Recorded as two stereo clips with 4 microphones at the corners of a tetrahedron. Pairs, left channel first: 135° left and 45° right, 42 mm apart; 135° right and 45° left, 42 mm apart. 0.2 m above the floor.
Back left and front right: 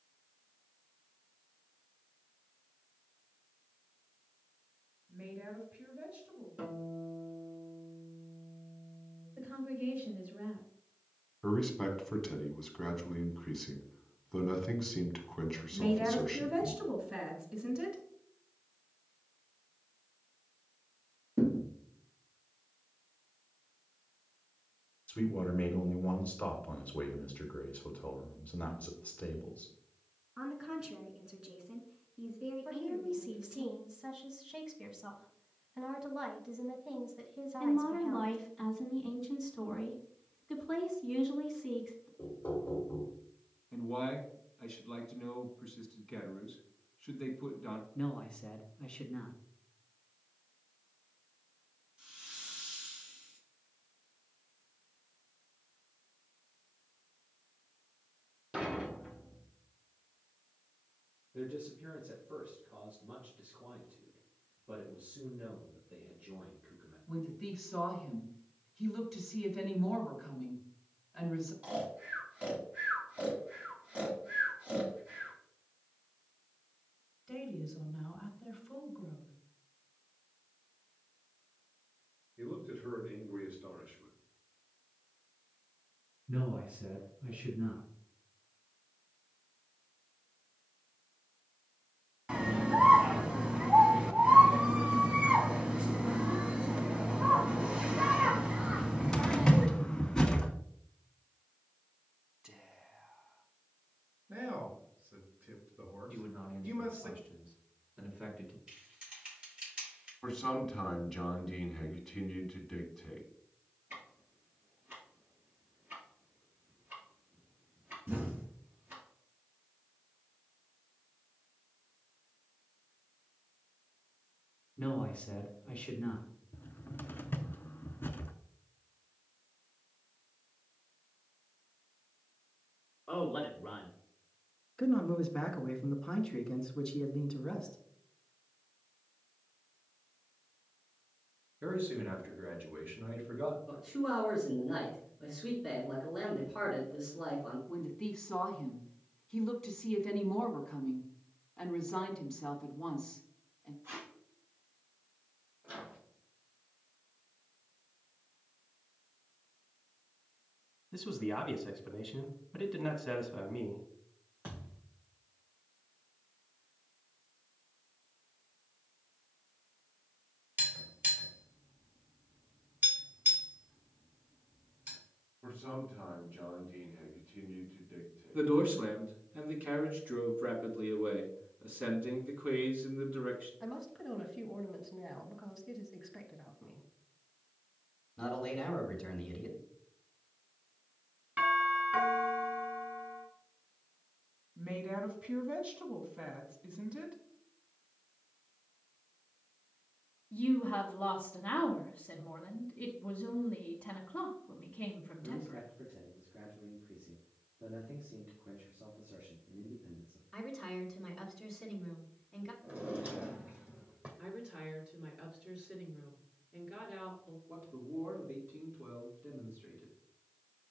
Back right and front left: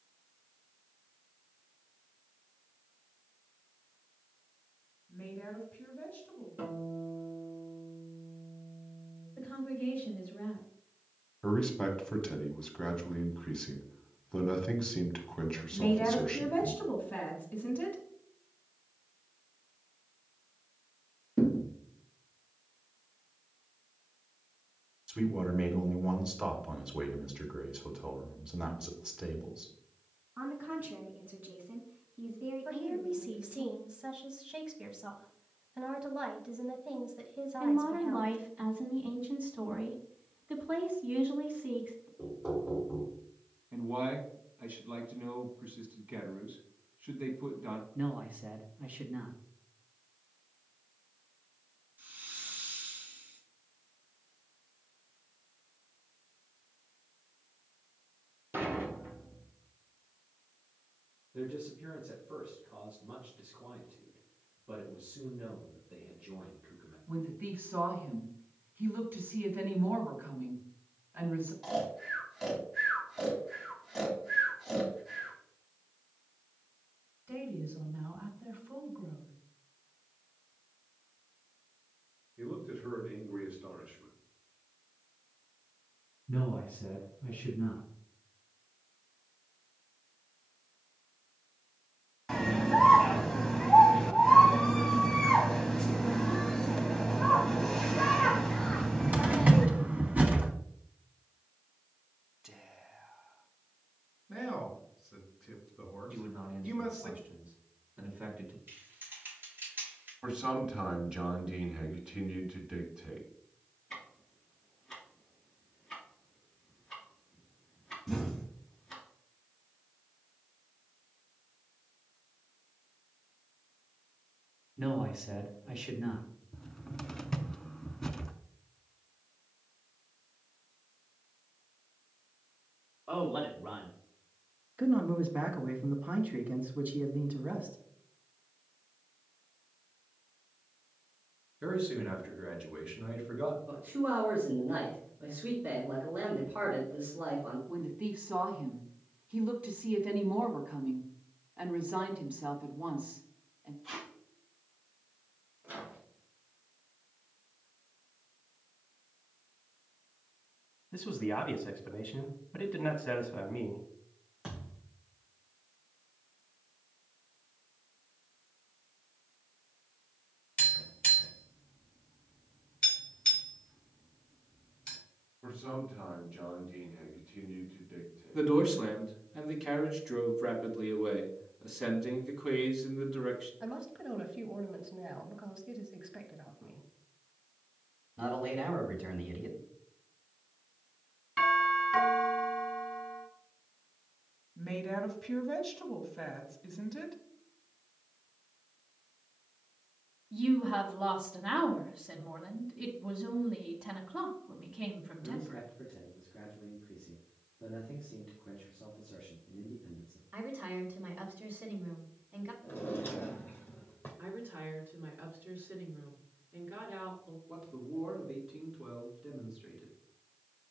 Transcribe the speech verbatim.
Made out of pure vegetables. The congregation is rapt. Her respect for Teddy was gradually increasing, though nothing seemed to quench her self-assertion. Made out of pure vegetable fats, isn't it? Sweetwater made only one stop on his way to Mister Gray's hotel rooms, and that was at the stables. On the contrary, answered Jason, he is very For here we see scenes such as Shakespeare saw, and our delight is in the things that his eyes beheld. In modern life, as in the ancient story, the place usually seeks... And why, I should like to know, persisted Caderousse, should they put Don... No, I said, I should not. Their disappearance at first caused much disquietude, but it was soon known that they had joined Cucumetto. When the thief saw him, he looked to see if any more were coming, and res- Dahlias are now at their full growth. He looked at her in angry astonishment. No, I said, I should not. Now, said Tip to the horse, he would not answer you must questions, and affected to... For some time, John Dean had continued to dictate. No, I said, I should not. Oh, let it run. Could not move his back away from the pine tree against which he had leaned to rest. Very soon after graduation, I had forgotten. Of two hours in the night, my sweet babe like a lamb departed this life on... When the thief saw him, he looked to see if any more were coming, and resigned himself at once, and... This was the obvious explanation, but it did not satisfy me. For some time, John Dean had continued to dictate. The door slammed, and the carriage drove rapidly away, ascending the quays in the direction... I must put on a few ornaments now, because it is expected of me. Not a late hour, returned the idiot. Made out of pure vegetable fats, isn't it? You have lost an hour, said Morland. It was only ten o'clock when we came from Tedford. Her respect for Teddy was gradually increasing, though nothing seemed to quench her self-assertion and independence. Of I retired to my upstairs sitting room and got... I retired to my upstairs sitting room and got out... What the War of eighteen twelve demonstrated.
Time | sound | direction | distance
5.1 | a woman speaking | 85° right | 3 m
6.6 | a guitar | 10° left | 3.5 m
9.4 | a woman speaking | 80° right | 3.5 m
11.4 | a man speaking | 155° right | 1.1 m
15.7 | a woman speaking | 100° right | 2 m
21.4 | a thud | 55° right | 3 m
25.1 | a man speaking | 105° left | 1.6 m
30.4 | a woman speaking | 20° left | 2 m
32.6 | a woman speaking | 10° left | 1.2 m
37.6 | a woman speaking | 40° left | 1.8 m
42.2 | knocking | 105° left | 1.6 m
43.7 | a man speaking | 50° left | 1.4 m
48.0 | a man speaking | 75° left | 1.3 m
52.0 | a hiss | 20° left | 2 m
58.5 | dishes clattering | 20° left | 4 m
61.3 | a man speaking | 10° right | 3.5 m
67.1 | a woman speaking | 35° left | 3 m
71.6 | snoring | 40° right | 1.9 m
77.3 | a woman speaking | 40° left | 2.5 m
82.4 | a man speaking | 5° right | 3 m
86.3 | a man speaking | 95° right | 2.5 m
92.3 | a scream | 70° right | 1.0 m
98.7 | a cupboard door | 70° left | 1.4 m
102.4 | whispering | 10° right | 1.0 m
104.3 | a man speaking | 45° right | 3 m
106.1 | a man speaking | straight ahead | 2.5 m
108.7 | typing on a keyboard | 15° left | 4 m
110.2 | a man speaking | 55° left | 1.7 m
113.9 | ticking | 60° right | 3 m
118.1 | an explosion | 50° right | 1.5 m
124.8 | a man speaking | 105° left | 1.7 m
126.5 | a cupboard door | 145° left | 0.6 m
133.1 | a man speaking | 85° left | 1.8 m
134.8 | a man speaking | 70° left | 1.3 m
141.6 | a man speaking | 15° right | 3 m
143.7 | a man speaking | 35° left | 2 m
147.7 | a woman speaking | 65° left | 1.5 m
153.8 | tape being pulled | 45° right | 4 m
155.6 | a microwave | straight ahead | 3.5 m
160.9 | a man speaking | 125° right | 1.5 m
164.4 | a thud | 25° right | 3.5 m
170.6 | tapping | 70° right | 4 m
175.4 | a man speaking | 20° right | 3.5 m
178.3 | a man speaking | 35° right | 1.7 m
183.6 | a woman speaking | 30° left | 1.1 m
188.2 | a man speaking | 60° left | 2 m
191.4 | a doorbell | 60° right | 2.5 m
194.6 | a woman speaking | 55° right | 1.1 m
200.3 | a woman speaking | 105° left | 1.1 m
205.2 | a man speaking | 65° right | 2.5 m
210.3 | a woman speaking | 45° left | 2.0 m
212.6 | a drawer | 95° right | 1.8 m
214.2 | a woman speaking | 15° left | 3 m
217.5 | a man speaking | 30° right | 3 m